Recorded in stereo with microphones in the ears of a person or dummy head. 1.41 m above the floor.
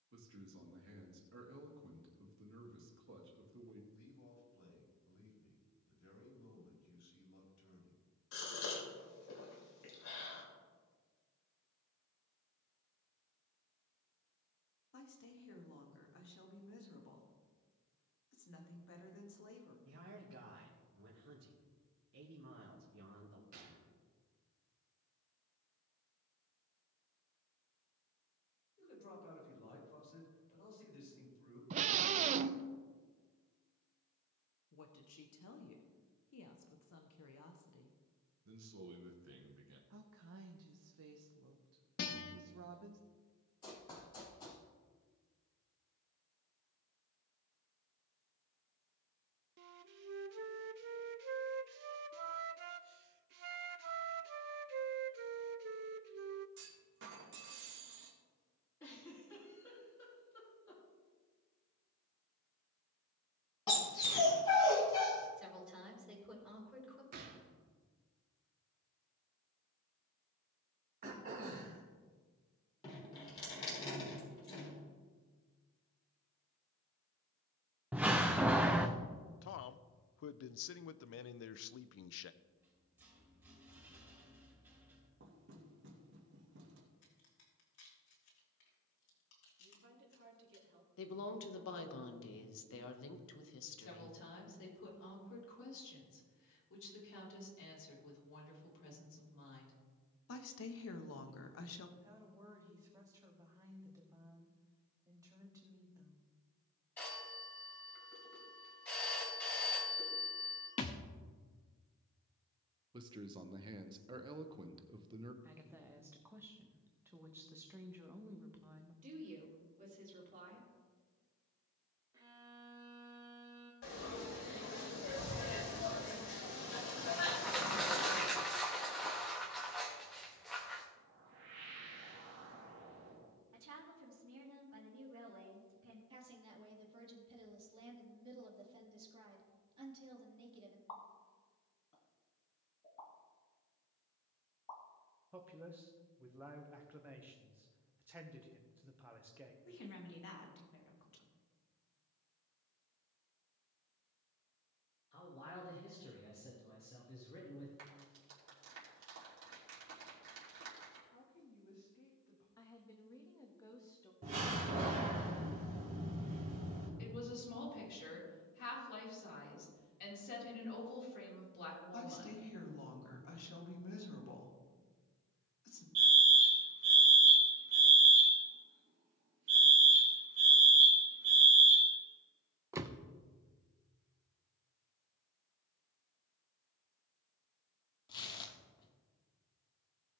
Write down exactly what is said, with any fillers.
Blisters on the hands are eloquent of the nervous clutch of the weight. Leave off playing, believe me, the very moment you see luck turning. If I stay here longer, I shall be miserable. It's nothing better than He slavery. hired a guide and went hunting, eighty miles beyond the. You can drop out if you like, Fawcett, but I'll see this thing through. What did she tell you? He asked with some curiosity. Then slowly the thing began. How kind his face looked. Miss Robbins, Several times they put awkward questions. Tom, who had been sitting with the men in their sleeping shed. You find it hard to get help. They belong to the bygone days. They are linked with history. Several times they put awkward questions, which the Countess answered with wonderful presence of mind. If I stay here longer, I shall. Without a word, he thrust her behind the divan and turned to meet them. Blisters on the hands are eloquent of the nerve. Agatha asked a question, to which the stranger only replied, Do you? Was his reply. I travelled from Smyrna by the new railway to Pan, passing that way the virgin pitiless land in the middle of the fen descried, untilled and naked of an Populace, with loud acclamations, attended him to the palace gate. We can remedy that, declared Uncle John. How wild a history, I said to myself, is written with. How can you escape the... I had been reading a ghost story. It was a small picture, half life-size, and set in an oval frame of black walnut. If I stay here longer, I shall be miserable. It's...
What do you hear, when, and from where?
0.1 s a man speaking: 60° right (ahead or behind), 2.5 m
3.9 s a man speaking: 80° left, 4 m
8.3 s a gasp: 80° left, 3.5 m
14.9 s a woman speaking: 60° left (ahead or behind), 2 m
19.9 s a man speaking: 65° right (ahead or behind), 1.9 m
23.5 s a gunshot: 45° right (ahead or behind), 1.7 m
28.8 s a man speaking: 45° left (ahead or behind), 5.5 m
31.7 s a scream: 40° right (ahead or behind), 0.6 m
34.7 s a woman speaking: 80° left, 1.0 m
38.5 s a man speaking: 80° right, 1.1 m
39.9 s a woman speaking: 75° right (ahead or behind), 0.9 m
42.0 s a guitar: 55° left (ahead or behind), 1.3 m
43.6 s running footsteps: 25° left (ahead or behind), 3.5 m
49.6 s a flute: 60° right (ahead or behind), 0.5 m
56.6 s a clunk: 65° right (ahead or behind), 2.5 m
58.8 s a giggle: 15° left (ahead or behind), 4.5 m
63.7 s a dog barking: 25° left (ahead or behind), 3.5 m
65.4 s a woman speaking: 5° right (ahead or behind), 4 m
67.1 s a gunshot: 40° right (ahead or behind), 1.1 m
71.0 s throat clearing: 40° right (ahead or behind), 1.8 m
72.8 s dripping: 25° left (ahead or behind), 4.5 m
77.9 s a door slam: 10° right (ahead or behind), 0.8 m
79.4 s a man speaking: 70° left (ahead or behind), 0.5 m
82.4 s a rattle: 10° right (ahead or behind), 4 m
85.2 s knocking: 60° right (ahead or behind), 2 m
87.0 s a crack: 65° left (ahead or behind), 3 m
89.6 s a woman speaking: 65° right (ahead or behind), 3 m
91.0 s a woman speaking: 75° left (ahead or behind), 1.5 m
93.8 s a woman speaking: 70° left (ahead or behind), 4 m
100.3 s a woman speaking: 80° left, 1.3 m
102.0 s a woman speaking: 15° right (ahead or behind), 2 m
107.0 s a phone ringing: 10° left (ahead or behind), 4 m
110.8 s a thud: 25° left (ahead or behind), 0.8 m
112.9 s a man speaking: 25° right (ahead or behind), 0.9 m
115.4 s a woman speaking: 10° right (ahead or behind), 1.3 m
119.0 s a woman speaking: 40° right (ahead or behind), 2.5 m
122.1 s a violin: 20° right (ahead or behind), 1.3 m
123.8 s frying: 80° left, 3.5 m
127.2 s crushing: centre (ahead or behind), 0.7 m
131.0 s a whoosh: 65° right (ahead or behind), 1.9 m
133.5 s a woman speaking: 75° right (ahead or behind), 2.5 m
136.1 s a woman speaking: 30° right (ahead or behind), 2.5 m
140.9 s a pop: 35° left (ahead or behind), 2 m
145.3 s a man speaking: 15° right (ahead or behind), 1.4 m
149.7 s a woman speaking: 55° left (ahead or behind), 2 m
155.1 s a man speaking: 30° left (ahead or behind), 2 m
157.8 s a clap: 70° right (ahead or behind), 3 m
161.1 s a woman speaking: 50° left (ahead or behind), 1.9 m
162.6 s a woman speaking: 15° left (ahead or behind), 1.6 m
164.2 s a door slam: 40° right (ahead or behind), 2.5 m
167.0 s a woman speaking: 55° left (ahead or behind), 4.5 m
171.9 s a woman speaking: 85° left, 2.5 m
175.9 s a fire alarm: 60° right (ahead or behind), 3.5 m
182.7 s a door slam: 15° right (ahead or behind), 0.6 m
188.1 s tearing paper: 25° left (ahead or behind), 1.1 m